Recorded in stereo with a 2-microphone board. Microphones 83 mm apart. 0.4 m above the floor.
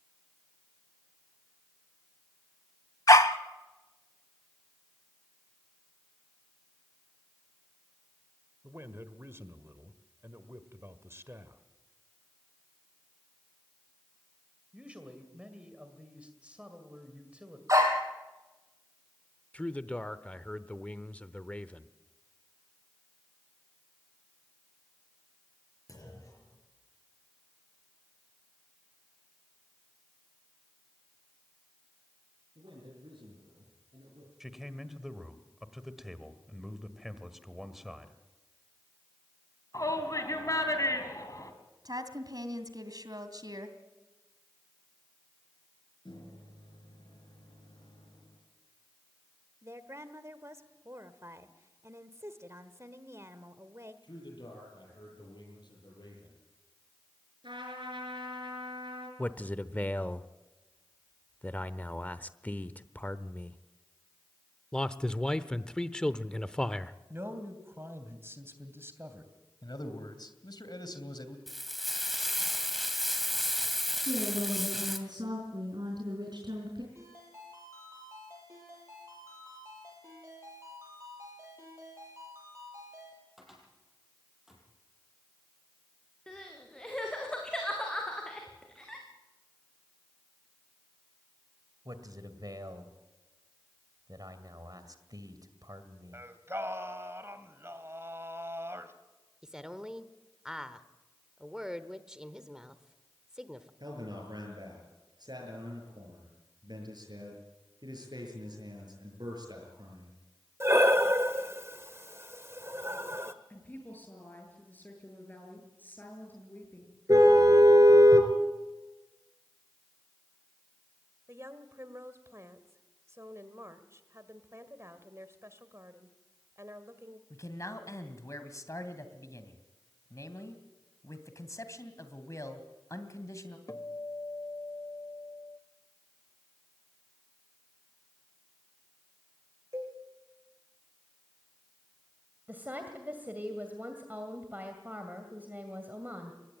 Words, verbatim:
The wind had risen a little, and it whipped about the staff. Usually, many of these subtler utilities... Through the dark, I heard the wings of the raven. The wind had risen a little, and it whipped. She came into the room, up to the table, and moved the pamphlets to one side. Oh, the humanities! Todd's companions gave a shrill cheer. Their grandmother was horrified and insisted on sending the animal away. Through the dark, I heard the wings of the raven. What does it avail that I now ask thee to pardon me? Lost his wife and three children in a fire. No new crime had since been discovered. In other words, Mister Edison was at least... She lowered her eyes softly onto the rich-toned picture. What does it avail that I now ask thee to pardon me? Oh God, I'm Lord. He said only, ah, a word which in his mouth signified. Elkanah ran back, sat down in a corner, bent his head, hid his face in his hands, and burst out crying. And people saw I through the circular valley, silent and weeping. The young primrose plants, sown in March, have been planted out in their special garden and are looking... We can now end where we started at the beginning, namely, with the conception of a will, unconditional... The site of the city was once owned by a farmer whose name was Oman.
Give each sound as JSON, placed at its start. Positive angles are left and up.
{"t": 3.1, "sound": "a dog barking", "side_deg": 50, "distance_m": 1.0}
{"t": 8.6, "sound": "a man speaking", "side_deg": -35, "distance_m": 1.4}
{"t": 14.7, "sound": "a man speaking", "side_deg": -15, "distance_m": 2.0}
{"t": 17.7, "sound": "a dog barking", "side_deg": -40, "distance_m": 3.5}
{"t": 19.5, "sound": "a man speaking", "side_deg": 15, "distance_m": 0.8}
{"t": 25.9, "sound": "a clunk", "side_deg": 45, "distance_m": 5.5}
{"t": 32.5, "sound": "a man speaking", "side_deg": -80, "distance_m": 5.5}
{"t": 34.4, "sound": "a man speaking", "side_deg": -5, "distance_m": 1.7}
{"t": 39.7, "sound": "a shout", "side_deg": 45, "distance_m": 3.5}
{"t": 41.9, "sound": "a woman speaking", "side_deg": -55, "distance_m": 2.5}
{"t": 46.0, "sound": "a microwave", "side_deg": 70, "distance_m": 6.0}
{"t": 49.6, "sound": "a woman speaking", "side_deg": -35, "distance_m": 1.4}
{"t": 54.0, "sound": "a man speaking", "side_deg": 65, "distance_m": 9.0}
{"t": 57.4, "sound": "a trumpet", "side_deg": -80, "distance_m": 5.5}
{"t": 59.2, "sound": "a man speaking", "side_deg": 20, "distance_m": 0.9}
{"t": 64.7, "sound": "a man speaking", "side_deg": 10, "distance_m": 0.8}
{"t": 67.1, "sound": "a man speaking", "side_deg": -30, "distance_m": 2.5}
{"t": 69.6, "sound": "a man speaking", "side_deg": 60, "distance_m": 3.0}
{"t": 71.5, "sound": "frying", "side_deg": -5, "distance_m": 2.5}
{"t": 74.0, "sound": "a woman speaking", "side_deg": -60, "distance_m": 4.5}
{"t": 77.0, "sound": "a ringtone", "side_deg": -35, "distance_m": 9.0}
{"t": 83.4, "sound": "a cupboard door", "side_deg": -5, "distance_m": 6.0}
{"t": 86.3, "sound": "crying", "side_deg": 10, "distance_m": 5.5}
{"t": 91.8, "sound": "a man speaking", "side_deg": -55, "distance_m": 2.5}
{"t": 96.1, "sound": "singing", "side_deg": -35, "distance_m": 1.5}
{"t": 99.4, "sound": "a woman speaking", "side_deg": -10, "distance_m": 1.2}
{"t": 103.8, "sound": "a man speaking", "side_deg": -60, "distance_m": 7.5}
{"t": 110.6, "sound": "breathing", "side_deg": -35, "distance_m": 1.4}
{"t": 113.5, "sound": "a woman speaking", "side_deg": 20, "distance_m": 7.0}
{"t": 117.1, "sound": "a car horn", "side_deg": -50, "distance_m": 2.5}
{"t": 121.3, "sound": "a woman speaking", "side_deg": -35, "distance_m": 1.6}
{"t": 127.3, "sound": "a man speaking", "side_deg": 40, "distance_m": 2.5}
{"t": 133.7, "sound": "a guitar", "side_deg": 45, "distance_m": 1.0}
{"t": 139.7, "sound": "a cowbell", "side_deg": -35, "distance_m": 5.0}
{"t": 142.5, "sound": "a woman speaking", "side_deg": -25, "distance_m": 2.0}